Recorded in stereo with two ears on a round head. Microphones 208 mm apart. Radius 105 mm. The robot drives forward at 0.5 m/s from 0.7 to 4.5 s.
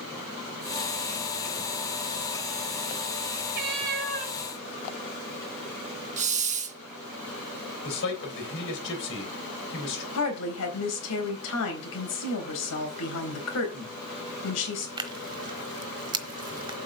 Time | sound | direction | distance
3.5 | a cat meowing | 55° right (ahead or behind) | 2 m
6.2 | a hiss | 30° right (ahead or behind) | 1.0 m
7.8 | a man speaking | 55° left (ahead or behind) | 3.5 m
10.2 | a woman speaking | 75° left (ahead or behind) | 4 m
15.0 | tearing paper | 20° right (ahead or behind) | 1.1 m